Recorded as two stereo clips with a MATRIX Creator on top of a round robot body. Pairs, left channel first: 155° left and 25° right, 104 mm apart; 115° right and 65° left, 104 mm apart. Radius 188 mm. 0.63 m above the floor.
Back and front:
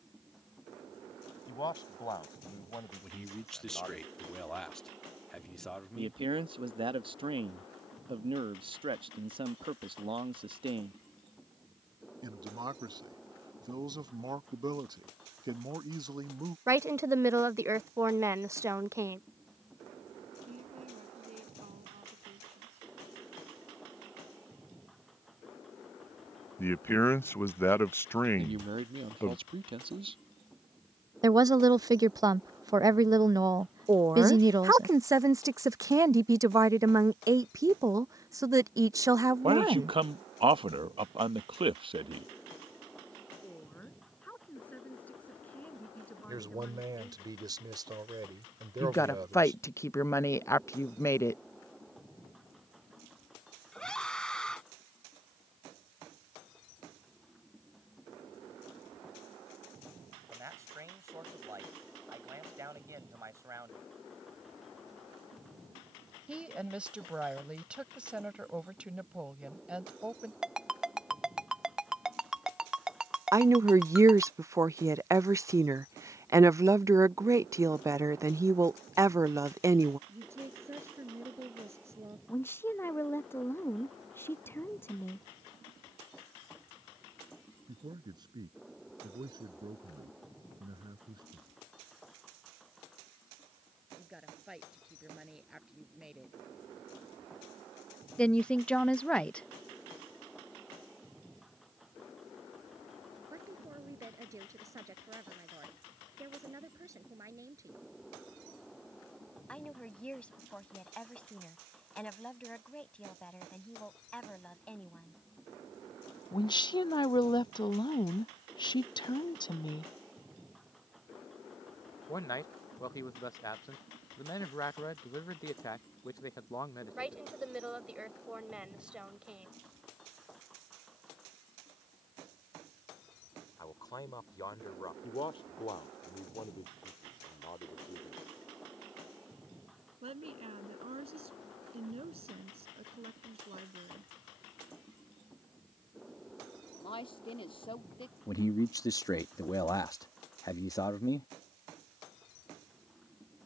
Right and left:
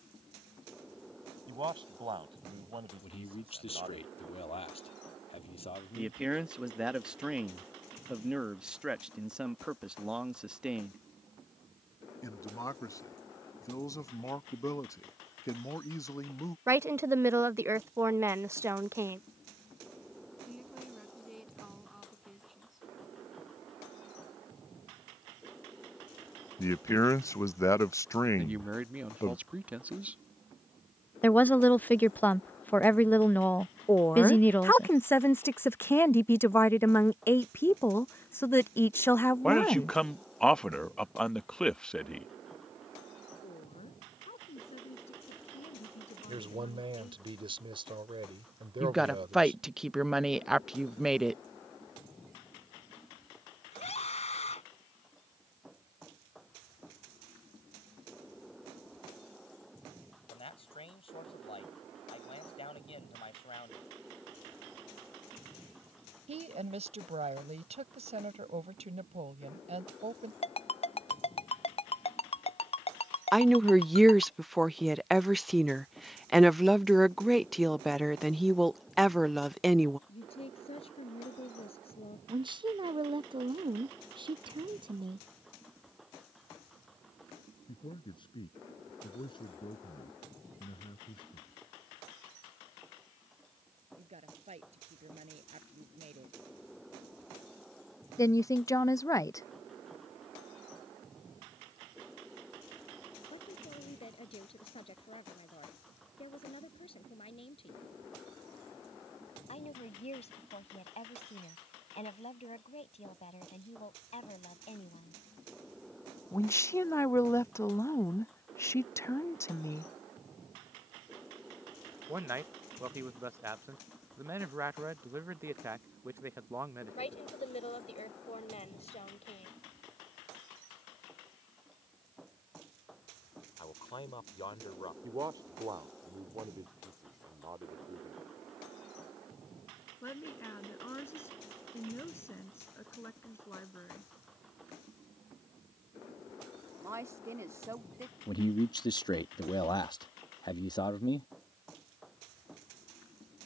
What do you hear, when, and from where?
1.5 s a man speaking: 110° left; by 4.0 s 90° left
3.0 s a man speaking: 120° right
6.0 s a man speaking: 10° right
12.2 s a man speaking: 60° right
16.7 s a woman speaking: 20° left
20.5 s a woman speaking: 20° right
26.6 s a man speaking: 150° right
28.4 s a man speaking: 5° right
31.2 s a woman speaking: 50° right
33.9 s a woman speaking: 55° right
39.4 s a man speaking: 30° right
43.4 s a woman speaking: 125° right
46.3 s a man speaking: 30° left
48.8 s a woman speaking: 150° left
53.7 s a scream: 120° right
60.3 s a man speaking: 85° right
66.3 s a woman speaking: 60° left
70.4 s a ringtone: 105° right
73.3 s a woman speaking: 20° right
80.1 s a woman speaking: 85° right
82.3 s a woman speaking: 95° left
87.7 s a man speaking: 70° right
94.0 s a woman speaking: 60° left
98.2 s a woman speaking: 130° right
103.3 s a woman speaking: 85° right
109.5 s a woman speaking: 125° right
116.3 s a woman speaking: 170° right
122.1 s a man speaking: 120° left
127.0 s a woman speaking: 105° right
133.6 s a man speaking: 150° right
135.0 s a man speaking: 120° left
140.0 s a woman speaking: 45° right
146.8 s a woman speaking: 130° left
148.3 s a man speaking: 150° right